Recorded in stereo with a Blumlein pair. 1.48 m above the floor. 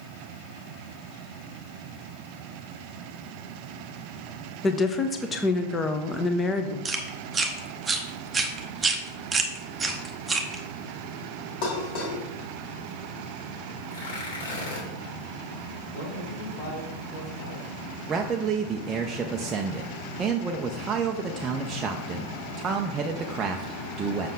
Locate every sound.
4.6 s a woman speaking: 15° left, 1.0 m
6.8 s chewing: 15° right, 0.9 m
11.6 s dishes clattering: 40° left, 2.5 m
13.9 s tearing paper: 60° left, 2.5 m
15.9 s a man speaking: 50° left, 2.5 m
18.1 s a man speaking: 20° right, 0.6 m